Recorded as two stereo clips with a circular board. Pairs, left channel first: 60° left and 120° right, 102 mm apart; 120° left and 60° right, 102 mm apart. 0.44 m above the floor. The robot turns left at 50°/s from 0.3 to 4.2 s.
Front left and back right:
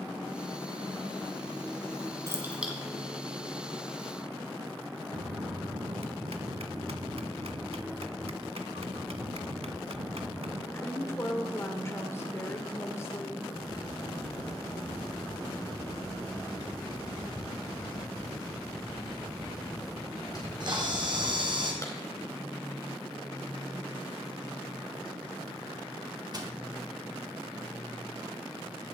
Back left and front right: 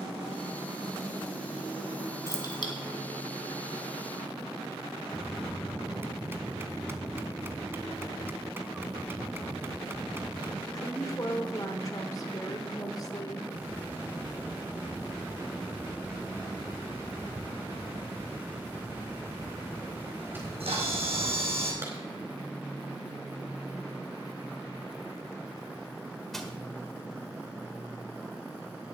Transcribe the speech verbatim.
twelve line tracks very closely.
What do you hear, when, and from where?
2.3 s keys jangling: straight behind, 2 m; by 2.7 s 155° left, 2 m
5.1 s a bell: 125° right, 1.1 m
10.7 s a woman speaking: 105° left, 1.4 m
13.6 s a hiss: 10° left, 4 m
20.4 s a camera shutter: 75° right, 3.5 m
21.8 s a clap: 5° left, 4 m
26.3 s crushing: 155° right, 1.2 m